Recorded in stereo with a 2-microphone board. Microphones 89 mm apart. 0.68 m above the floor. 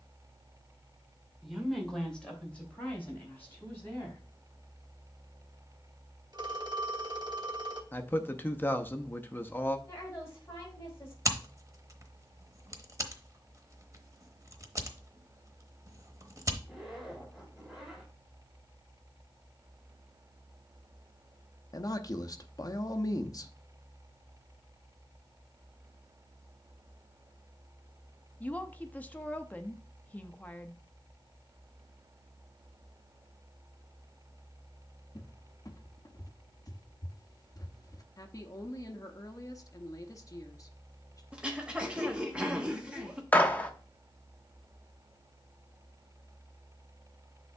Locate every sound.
1.4 s a woman speaking: centre (ahead or behind), 2 m; by 4.2 s 25° left (ahead or behind), 4.5 m
6.3 s a phone ringing: 55° right (ahead or behind), 1.0 m
7.9 s a man speaking: 25° left (ahead or behind), 0.6 m
9.9 s a woman speaking: 35° left (ahead or behind), 4 m
11.2 s scissors: 40° right (ahead or behind), 0.8 m
16.6 s a zipper: centre (ahead or behind), 2.5 m
21.7 s a man speaking: 45° left (ahead or behind), 0.7 m
28.4 s a woman speaking: 20° left (ahead or behind), 0.6 m
35.1 s a cupboard door: 40° left (ahead or behind), 0.8 m
38.2 s a woman speaking: 40° left (ahead or behind), 0.8 m
41.3 s throat clearing: 10° right (ahead or behind), 1.1 m
43.3 s a gunshot: 20° left (ahead or behind), 0.7 m